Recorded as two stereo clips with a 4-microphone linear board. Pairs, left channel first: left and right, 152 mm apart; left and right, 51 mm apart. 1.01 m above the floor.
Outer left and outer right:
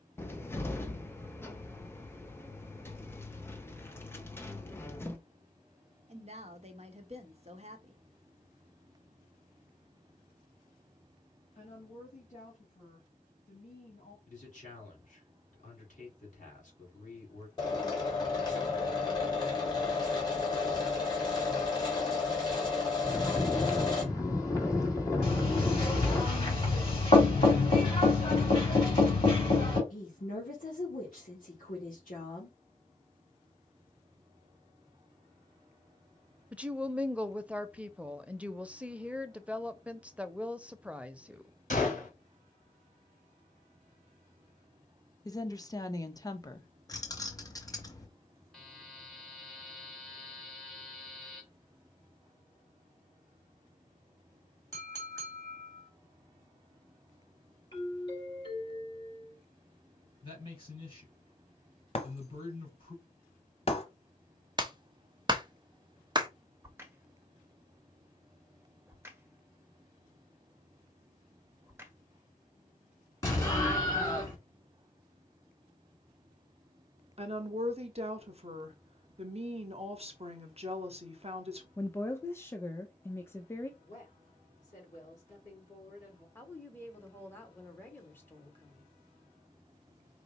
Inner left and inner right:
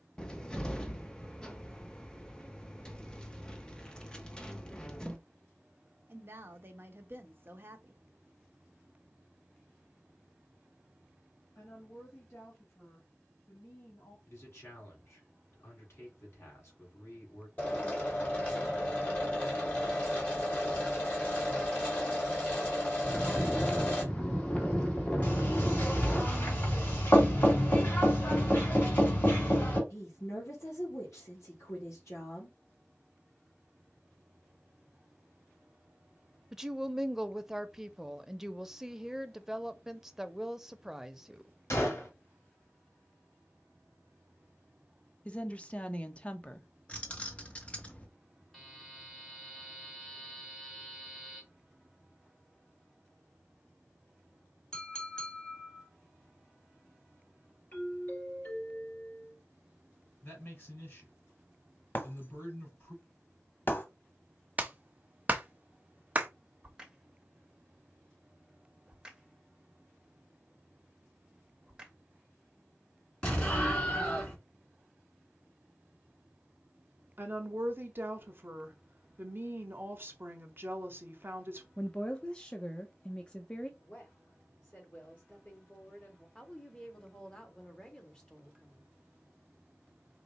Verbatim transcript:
And now they might have been so happy. An unworthy doubt of her, demeaning all... It is a challenge to undertake the task of reworking... He's nervous as a witch since he quit his job. But you will mingle with our people, and you will see here developments that will surprise you. His understanding and temper. That makes an issue. And the burden of proof. An unworthy doubt of her, the mean offspring of jealousy, found its... When boiled with sugar, it makes a very... Well, said Will, stepping forward, and how will you be able to hold out when a regular storm comes?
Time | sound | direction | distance
0.2 | a cupboard door | 15° left (ahead or behind) | 0.7 m
6.1 | a woman speaking | 45° right (ahead or behind) | 0.9 m
11.6 | a woman speaking | 50° left (ahead or behind) | 1.8 m
14.3 | a man speaking | 55° left (ahead or behind) | 2.5 m
17.6 | a drill | 30° left (ahead or behind) | 1.6 m
23.0 | snoring | 25° left (ahead or behind) | 1.3 m
25.2 | knocking | 40° left (ahead or behind) | 3.5 m
29.9 | a woman speaking | 65° left (ahead or behind) | 2.5 m
36.5 | a woman speaking | 10° right (ahead or behind) | 0.5 m
41.7 | a gunshot | 55° left (ahead or behind) | 1.7 m
45.2 | a woman speaking | 25° left (ahead or behind) | 0.7 m
46.9 | keys jangling | 25° left (ahead or behind) | 0.8 m
48.5 | a buzzer | 5° left (ahead or behind) | 1.3 m
54.7 | a clink | 20° left (ahead or behind) | 1.7 m
57.7 | a doorbell | 35° left (ahead or behind) | 4 m
60.2 | a man speaking | 35° left (ahead or behind) | 4 m
62.0 | breaking glass | 45° left (ahead or behind) | 1.0 m
64.6 | a clap | 30° right (ahead or behind) | 0.7 m
66.6 | a crack | 15° right (ahead or behind) | 1.1 m
73.2 | an explosion | 25° left (ahead or behind) | 2 m
77.2 | a woman speaking | 45° right (ahead or behind) | 1.0 m
81.8 | a woman speaking | 15° left (ahead or behind) | 0.5 m
83.8 | a woman speaking | 50° left (ahead or behind) | 3 m
86.3 | a woman speaking | 15° left (ahead or behind) | 1.3 m